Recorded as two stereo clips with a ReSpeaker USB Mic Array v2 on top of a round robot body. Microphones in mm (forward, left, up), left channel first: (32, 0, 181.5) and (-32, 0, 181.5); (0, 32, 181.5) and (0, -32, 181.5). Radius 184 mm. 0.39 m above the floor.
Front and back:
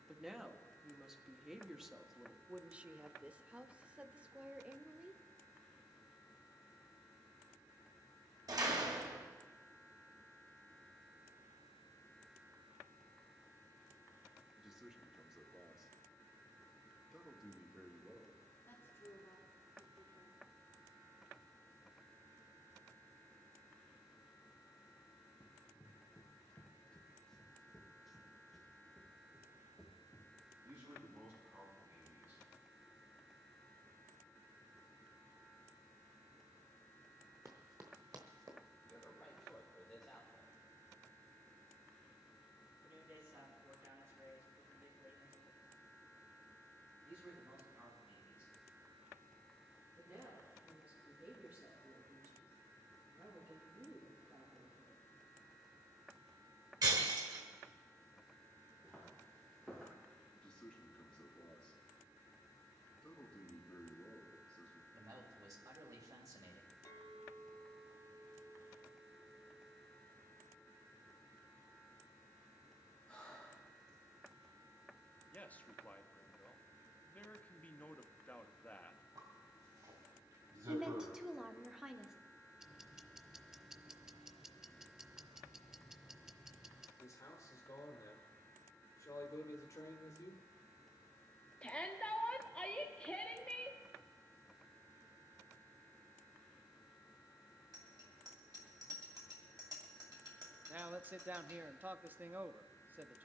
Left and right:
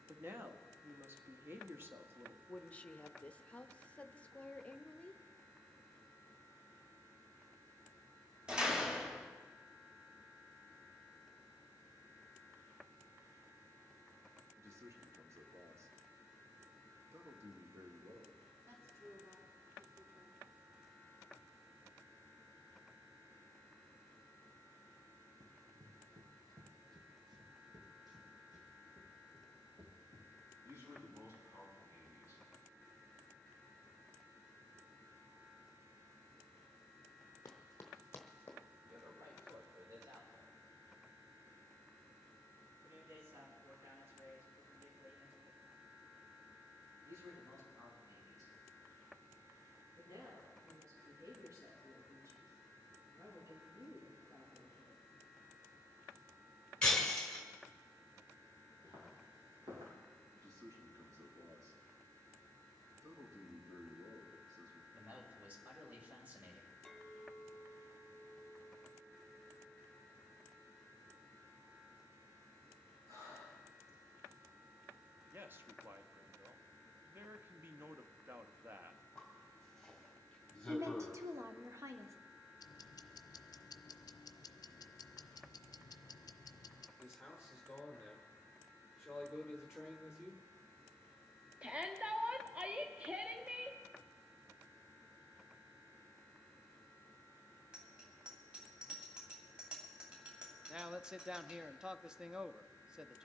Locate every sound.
0.1 s a woman speaking: 105° right, 1.6 m
2.5 s a woman speaking: 130° left, 1.0 m
8.5 s a door slam: 165° right, 1.8 m
14.6 s a man speaking: 100° right, 2.0 m
18.7 s a woman speaking: 55° right, 4 m
25.4 s running footsteps: 50° right, 0.8 m; by 30.3 s 95° right, 3 m
30.6 s a man speaking: 125° right, 6.5 m
37.5 s running footsteps: 135° left, 0.5 m; by 38.6 s 150° left, 1.2 m
38.8 s a man speaking: 80° right, 2 m
42.8 s a man speaking: 140° right, 6.5 m
47.0 s a man speaking: 120° right, 8.5 m
50.0 s a woman speaking: 125° right, 8 m
56.8 s breaking glass: 165° left, 1.6 m
58.8 s footsteps: 100° right, 7 m
60.3 s a man speaking: 80° right, 4.5 m
64.9 s a man speaking: 155° right, 2.5 m
66.8 s a clink: straight ahead, 2 m
73.1 s breathing: 85° right, 8.5 m
75.3 s a man speaking: 55° right, 1.1 m
79.2 s a zipper: 175° left, 4.5 m
80.7 s a woman speaking: 105° right, 1.6 m
82.6 s ticking: 100° left, 0.5 m
87.0 s a man speaking: 10° right, 1.5 m
91.6 s a shout: 50° right, 1.3 m
97.7 s a bicycle bell: 165° right, 2.5 m
100.7 s a man speaking: 155° right, 0.8 m